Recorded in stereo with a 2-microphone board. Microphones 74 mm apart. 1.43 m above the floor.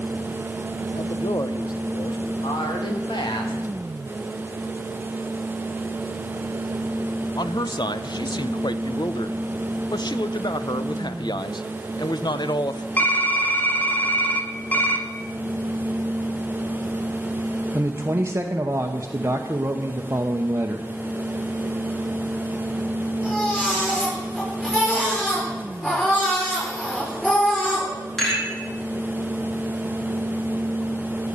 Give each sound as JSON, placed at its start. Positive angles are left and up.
{"t": 1.0, "sound": "a man speaking", "side_deg": 65, "distance_m": 0.8}
{"t": 2.4, "sound": "a woman speaking", "side_deg": 80, "distance_m": 2.5}
{"t": 7.4, "sound": "a man speaking", "side_deg": 70, "distance_m": 0.7}
{"t": 13.0, "sound": "typing on a keyboard", "side_deg": 25, "distance_m": 1.4}
{"t": 17.7, "sound": "a man speaking", "side_deg": -35, "distance_m": 0.9}
{"t": 23.2, "sound": "a baby crying", "side_deg": 20, "distance_m": 7.5}
{"t": 28.2, "sound": "a rattle", "side_deg": 5, "distance_m": 3.5}